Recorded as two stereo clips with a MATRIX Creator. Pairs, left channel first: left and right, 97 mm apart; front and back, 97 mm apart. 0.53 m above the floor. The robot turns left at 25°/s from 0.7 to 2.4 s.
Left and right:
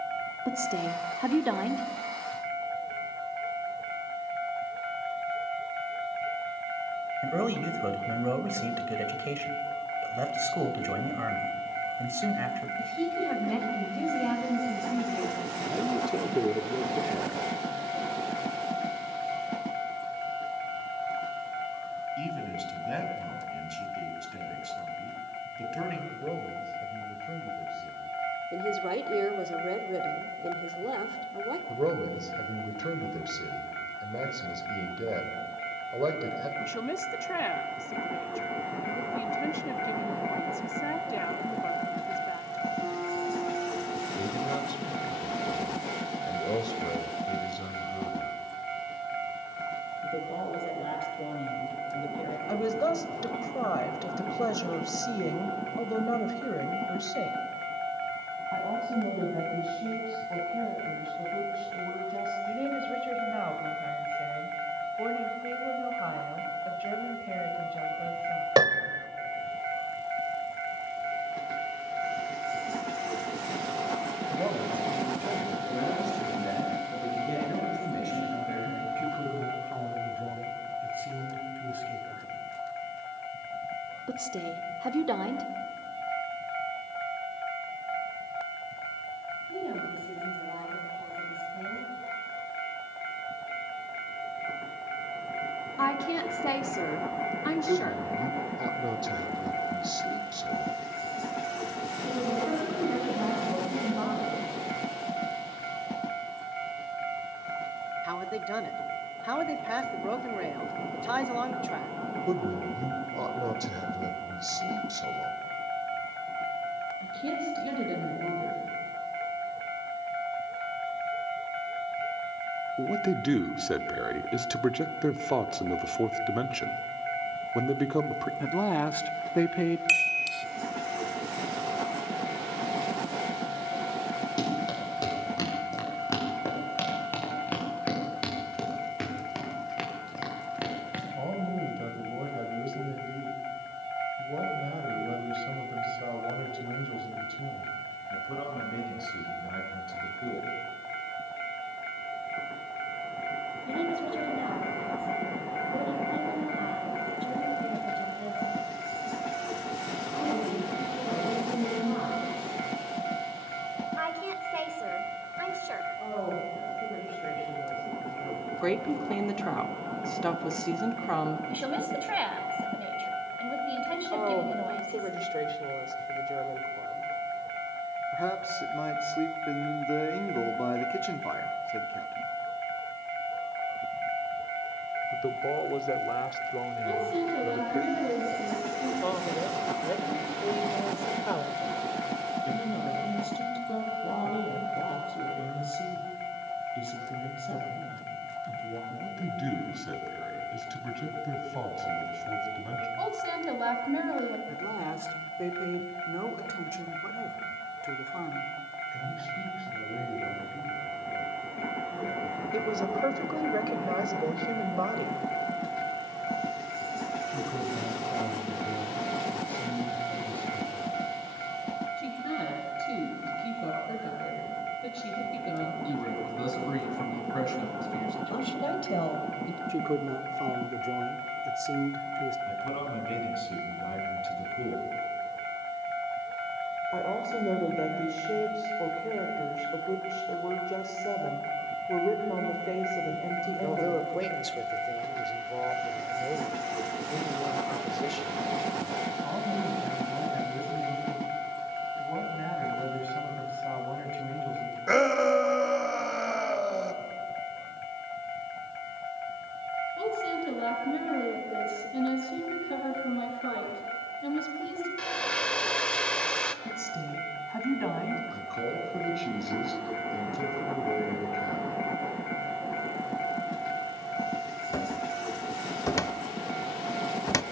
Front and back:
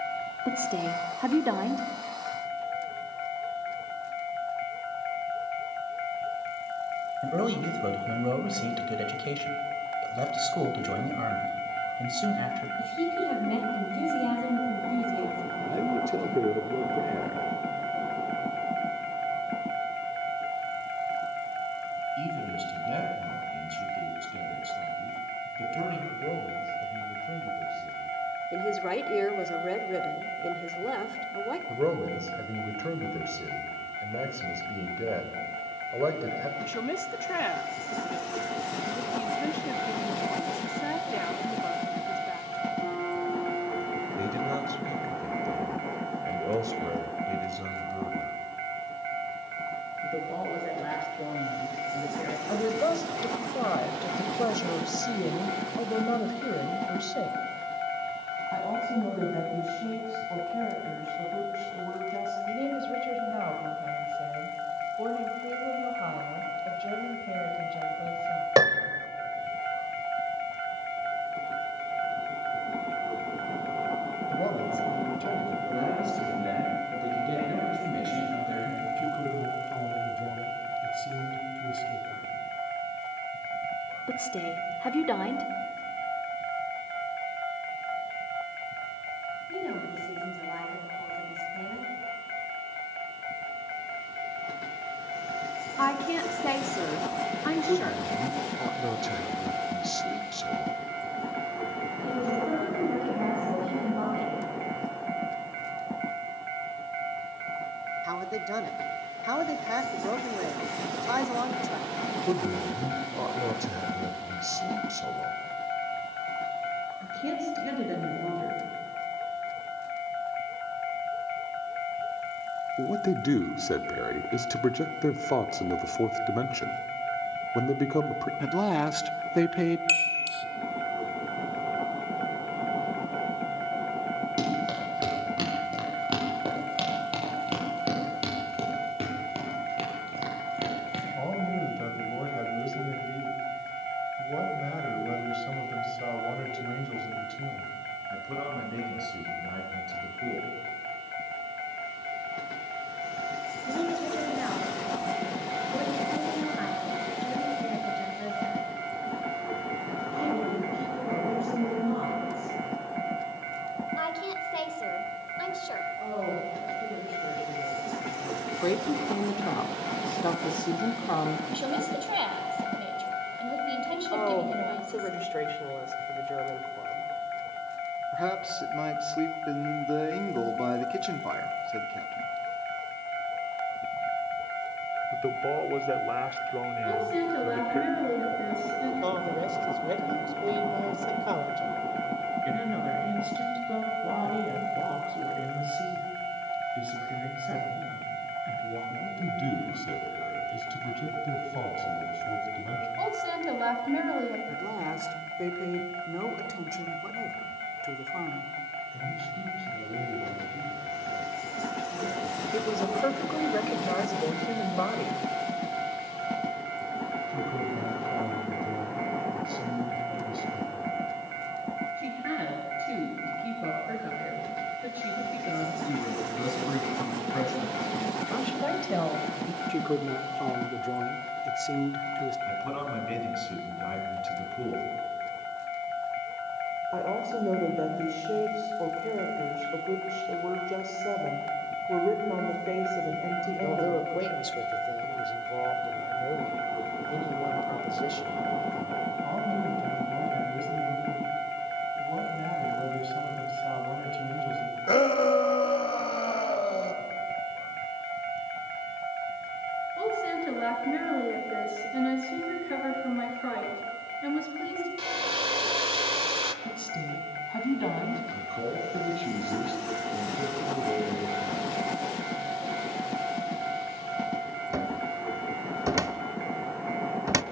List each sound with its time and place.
0.5 s a woman speaking: 130° right, 1.0 m; by 1.8 s 155° right, 1.0 m
7.2 s a man speaking: 150° right, 2 m
12.8 s a woman speaking: 10° left, 4 m
15.7 s a man speaking: 165° right, 1.1 m
22.2 s a man speaking: 175° right, 4 m
26.1 s a man speaking: 15° right, 2 m
28.5 s a woman speaking: 80° right, 1.3 m
31.7 s a man speaking: 125° right, 2.5 m
36.6 s a woman speaking: 50° left, 0.9 m
42.8 s a guitar: 40° right, 6 m
44.2 s a man speaking: 130° left, 1.9 m
50.0 s a man speaking: 75° left, 7 m
52.5 s a woman speaking: 45° left, 2.0 m
58.5 s a woman speaking: 60° right, 3.5 m
62.5 s a woman speaking: 160° right, 2 m
68.6 s a piano: 135° right, 1.1 m
74.3 s a man speaking: 20° right, 3.5 m
75.7 s a man speaking: 140° left, 8.5 m
79.0 s a man speaking: 20° right, 4 m
84.1 s a woman speaking: 70° right, 1.2 m
89.5 s a woman speaking: 85° right, 4 m
95.8 s a woman speaking: 55° left, 1.1 m
97.7 s a man speaking: 90° right, 1.3 m
102.0 s a woman speaking: 150° right, 5.5 m
108.0 s a man speaking: 155° right, 0.8 m
112.3 s a man speaking: 130° right, 2 m
117.0 s a woman speaking: 125° right, 7.5 m
122.8 s a man speaking: 10° right, 0.8 m
128.4 s a woman speaking: 105° left, 0.6 m
129.9 s a chime: straight behind, 0.7 m
134.4 s running footsteps: 135° left, 9 m; by 141.1 s 160° right, 7.5 m
141.2 s a man speaking: 80° right, 3.5 m
148.1 s a man speaking: 130° left, 6.5 m
153.7 s a woman speaking: 95° right, 6.5 m
160.1 s a woman speaking: 160° left, 9 m
164.0 s a woman speaking: 25° right, 2 m
166.0 s a woman speaking: 160° left, 9.5 m
168.6 s a woman speaking: 10° left, 1.0 m
171.5 s a woman speaking: 160° right, 3 m
174.1 s a woman speaking: 60° right, 1.8 m
178.1 s a man speaking: 120° left, 1.1 m
185.1 s a man speaking: 115° left, 1.1 m
186.8 s a woman speaking: 80° right, 7 m
189.0 s a man speaking: 150° left, 1.6 m
192.4 s a woman speaking: 105° left, 6.5 m
198.9 s a man speaking: 5° right, 4 m
203.0 s a woman speaking: 135° right, 2.5 m
204.5 s a woman speaking: 140° right, 1.6 m
208.9 s a man speaking: 170° right, 6.5 m
212.5 s a woman speaking: 55° right, 2 m
217.3 s a man speaking: 160° left, 3 m
222.0 s a woman speaking: 110° left, 8.5 m
225.8 s a man speaking: 50° left, 3.5 m
228.3 s a woman speaking: 80° left, 2 m
229.7 s a man speaking: 95° right, 1.2 m
232.5 s a man speaking: 95° left, 5.5 m
236.9 s a woman speaking: 135° left, 2 m
243.6 s a man speaking: straight ahead, 2 m
249.2 s a man speaking: 160° right, 4.5 m
254.9 s a shout: straight ahead, 3.5 m
260.0 s a woman speaking: 75° left, 8 m
265.0 s a hair dryer: 170° left, 1.2 m
266.6 s a woman speaking: 30° left, 4 m
268.3 s a man speaking: straight behind, 5.5 m
274.7 s a cupboard door: 135° left, 0.5 m